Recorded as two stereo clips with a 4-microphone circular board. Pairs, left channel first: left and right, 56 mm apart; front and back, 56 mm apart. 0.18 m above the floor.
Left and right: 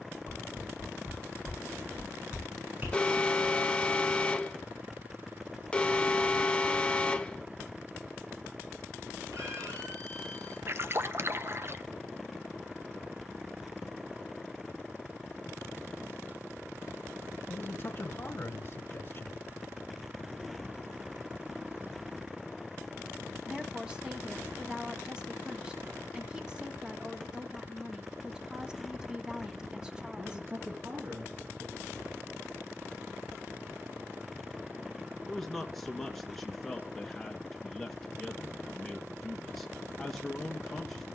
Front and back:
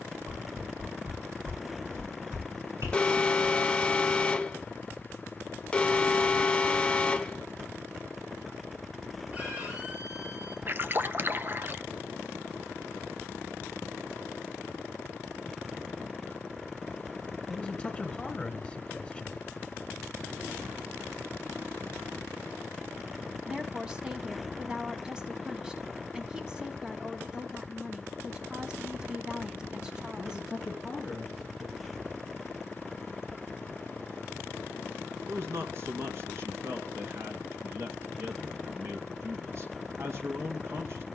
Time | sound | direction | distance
0.3 | a whoosh | 150° right | 8 m
2.9 | an alarm | 45° left | 0.9 m
9.3 | a violin | 120° right | 8 m
10.7 | a splash | 130° right | 0.7 m
17.5 | a man speaking | 75° left | 1.2 m
23.4 | a woman speaking | 135° right | 1.0 m
30.2 | a man speaking | 90° right | 2.5 m
35.3 | a man speaking | 175° left | 1.8 m